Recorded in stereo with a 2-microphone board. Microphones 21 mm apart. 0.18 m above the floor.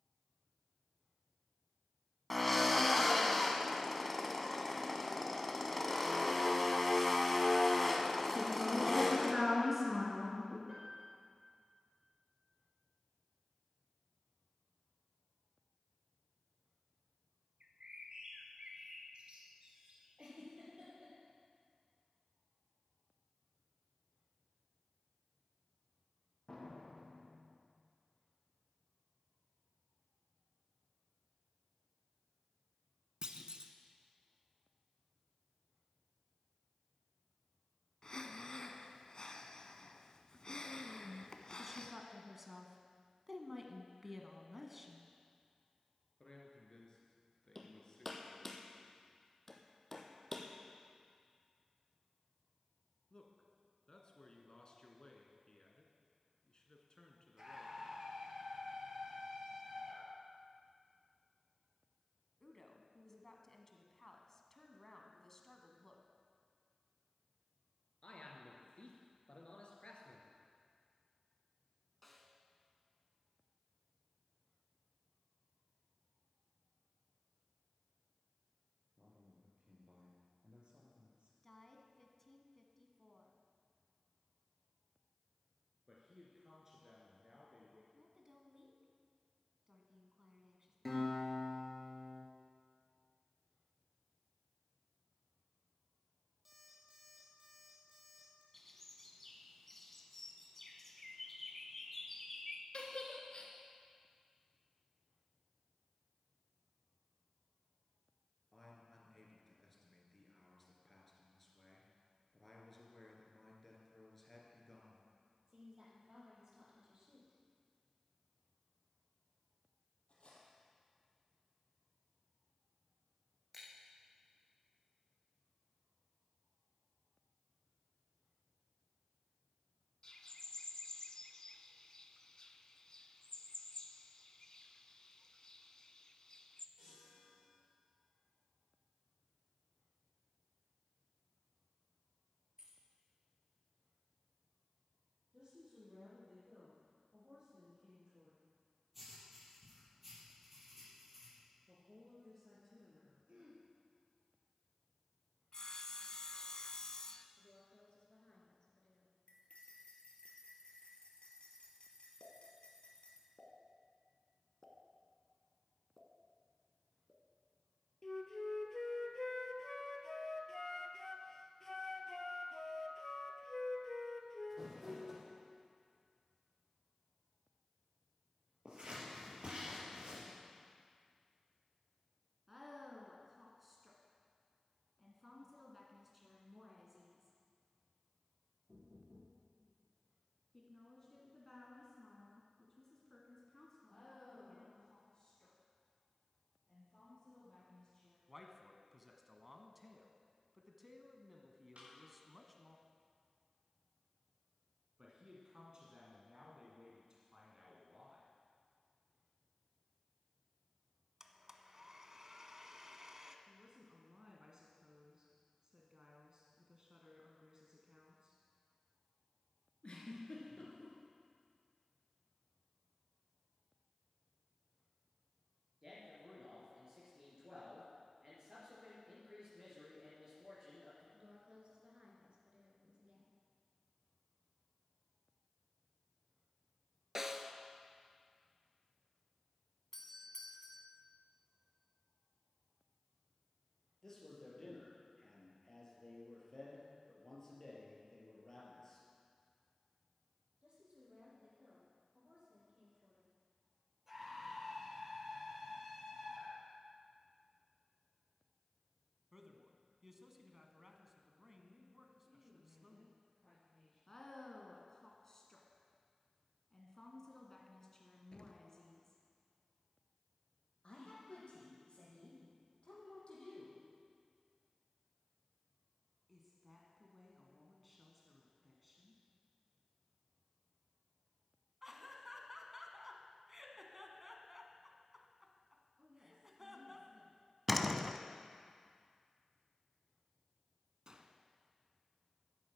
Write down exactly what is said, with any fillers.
That it mightn't be at all nice, she. But I am convinced that you will see. Look, that's where you lost your way, he added. You should have turned to the right. Udo, who was about to enter the palace, turned round with a startled look. I am no thief, but an honest craftsman. Died fifteen fifty-four. But he had come to them, and now they would... Let the dome leak? Dorothy inquired anxiously. I'm unable to estimate the hours that passed in this way, but I was aware that my death throes had begun. Seems that your father has taught him to shoot. Distance and rapidly hill, a horseman came toward him. The whole of this itinerary. The door closes behind us, but it Fong settled back in his chair more at his ease. He acknowledged it with a bow and a smile, which Missus Perkins pounced on. Oh, and a hawk struck. And Fong settled back in his chair. Whitefoot possessed a long tail, but the tail of Nimbleheels was much more. But he had come to them, and now they waited to find out why. He wasn't alive, I suppose, said Giles, with a shudder on Grace's accounts. Death of Rudolph in sixteen twelve, and subsequent increased misery and misfortune of... The door closes behind us, but it opens again. This was their dinner, and as they were fed but once a day, they were ravenous. Just as we rounded the hill, a horseman came toward them. Furthermore, the associative apparatus of the brain may work especially slowly. Oh, a clock struck, and Fong settled back in his chair more at his ease. I have good tea, said he. Tell me what to do. Is that the way a woman shows her affection? Oh, yes.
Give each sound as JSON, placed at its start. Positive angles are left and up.
{"t": 2.3, "sound": "a drill", "side_deg": 5, "distance_m": 1.6}
{"t": 8.3, "sound": "a woman speaking", "side_deg": -10, "distance_m": 2.5}
{"t": 10.7, "sound": "a piano", "side_deg": -30, "distance_m": 6.5}
{"t": 17.6, "sound": "a bird", "side_deg": -55, "distance_m": 2.0}
{"t": 20.2, "sound": "a giggle", "side_deg": -60, "distance_m": 5.0}
{"t": 26.5, "sound": "a door slam", "side_deg": 50, "distance_m": 6.5}
{"t": 33.2, "sound": "a clunk", "side_deg": -45, "distance_m": 0.9}
{"t": 38.0, "sound": "breathing", "side_deg": 40, "distance_m": 0.9}
{"t": 41.6, "sound": "a woman speaking", "side_deg": -10, "distance_m": 1.4}
{"t": 46.2, "sound": "a man speaking", "side_deg": 35, "distance_m": 3.0}
{"t": 47.5, "sound": "hammering", "side_deg": 10, "distance_m": 1.7}
{"t": 53.1, "sound": "a man speaking", "side_deg": 40, "distance_m": 1.9}
{"t": 57.4, "sound": "a scream", "side_deg": -30, "distance_m": 3.0}
{"t": 62.4, "sound": "a woman speaking", "side_deg": 20, "distance_m": 1.4}
{"t": 68.0, "sound": "a man speaking", "side_deg": 65, "distance_m": 2.5}
{"t": 72.0, "sound": "a snare drum", "side_deg": 5, "distance_m": 1.7}
{"t": 79.0, "sound": "a man speaking", "side_deg": -60, "distance_m": 4.0}
{"t": 81.4, "sound": "a woman speaking", "side_deg": 15, "distance_m": 1.6}
{"t": 85.9, "sound": "a man speaking", "side_deg": -25, "distance_m": 2.0}
{"t": 87.9, "sound": "a woman speaking", "side_deg": -30, "distance_m": 1.9}
{"t": 90.8, "sound": "a guitar", "side_deg": 5, "distance_m": 3.0}
{"t": 96.5, "sound": "an alarm clock", "side_deg": -15, "distance_m": 3.5}
{"t": 98.5, "sound": "a bird", "side_deg": 15, "distance_m": 1.3}
{"t": 102.7, "sound": "a giggle", "side_deg": 60, "distance_m": 1.8}
{"t": 108.5, "sound": "a man speaking", "side_deg": 10, "distance_m": 3.0}
{"t": 115.5, "sound": "a woman speaking", "side_deg": -45, "distance_m": 5.0}
{"t": 120.1, "sound": "cutlery clinking", "side_deg": 75, "distance_m": 3.0}
{"t": 123.5, "sound": "breaking glass", "side_deg": -15, "distance_m": 5.0}
{"t": 130.0, "sound": "a bird", "side_deg": 40, "distance_m": 0.7}
{"t": 136.8, "sound": "a chime", "side_deg": -20, "distance_m": 6.5}
{"t": 142.6, "sound": "keys jangling", "side_deg": -35, "distance_m": 2.5}
{"t": 145.3, "sound": "a woman speaking", "side_deg": -35, "distance_m": 5.5}
{"t": 148.9, "sound": "writing", "side_deg": -10, "distance_m": 6.5}
{"t": 151.7, "sound": "a woman speaking", "side_deg": -10, "distance_m": 3.5}
{"t": 153.3, "sound": "throat clearing", "side_deg": -65, "distance_m": 3.5}
{"t": 155.5, "sound": "sawing", "side_deg": 35, "distance_m": 0.7}
{"t": 157.4, "sound": "a woman speaking", "side_deg": 40, "distance_m": 3.5}
{"t": 159.3, "sound": "cutlery clinking", "side_deg": 75, "distance_m": 2.5}
{"t": 162.2, "sound": "a pop", "side_deg": 20, "distance_m": 1.6}
{"t": 168.0, "sound": "a flute", "side_deg": 20, "distance_m": 1.1}
{"t": 174.5, "sound": "crumpling", "side_deg": -25, "distance_m": 6.5}
{"t": 178.7, "sound": "scissors", "side_deg": -55, "distance_m": 4.5}
{"t": 182.5, "sound": "a woman speaking", "side_deg": -10, "distance_m": 2.0}
{"t": 188.7, "sound": "knocking", "side_deg": 0, "distance_m": 4.5}
{"t": 190.5, "sound": "a woman speaking", "side_deg": 15, "distance_m": 1.9}
{"t": 193.9, "sound": "a woman speaking", "side_deg": 25, "distance_m": 6.0}
{"t": 198.3, "sound": "a man speaking", "side_deg": -10, "distance_m": 1.2}
{"t": 201.8, "sound": "a snare drum", "side_deg": -80, "distance_m": 5.0}
{"t": 205.0, "sound": "a man speaking", "side_deg": -40, "distance_m": 1.9}
{"t": 211.2, "sound": "a blender", "side_deg": -30, "distance_m": 1.0}
{"t": 213.5, "sound": "a woman speaking", "side_deg": -35, "distance_m": 1.6}
{"t": 219.8, "sound": "a giggle", "side_deg": 55, "distance_m": 3.0}
{"t": 225.8, "sound": "a man speaking", "side_deg": -35, "distance_m": 4.0}
{"t": 231.1, "sound": "a woman speaking", "side_deg": -60, "distance_m": 3.0}
{"t": 237.2, "sound": "a snare drum", "side_deg": -20, "distance_m": 1.0}
{"t": 239.9, "sound": "a doorbell", "side_deg": 20, "distance_m": 1.6}
{"t": 244.0, "sound": "a man speaking", "side_deg": 20, "distance_m": 4.5}
{"t": 250.6, "sound": "a woman speaking", "side_deg": -65, "distance_m": 6.0}
{"t": 254.1, "sound": "a scream", "side_deg": -20, "distance_m": 4.0}
{"t": 259.3, "sound": "a man speaking", "side_deg": -20, "distance_m": 1.5}
{"t": 262.2, "sound": "a woman speaking", "side_deg": 20, "distance_m": 5.0}
{"t": 264.1, "sound": "a woman speaking", "side_deg": 20, "distance_m": 1.7}
{"t": 268.3, "sound": "an explosion", "side_deg": 55, "distance_m": 0.8}
{"t": 270.8, "sound": "a woman speaking", "side_deg": 60, "distance_m": 5.5}
{"t": 276.3, "sound": "a woman speaking", "side_deg": 0, "distance_m": 1.7}
{"t": 281.8, "sound": "laughter", "side_deg": -15, "distance_m": 1.7}
{"t": 286.0, "sound": "a woman speaking", "side_deg": -50, "distance_m": 2.5}
{"t": 287.7, "sound": "a door slam", "side_deg": -5, "distance_m": 0.7}
{"t": 291.1, "sound": "a gunshot", "side_deg": -45, "distance_m": 1.0}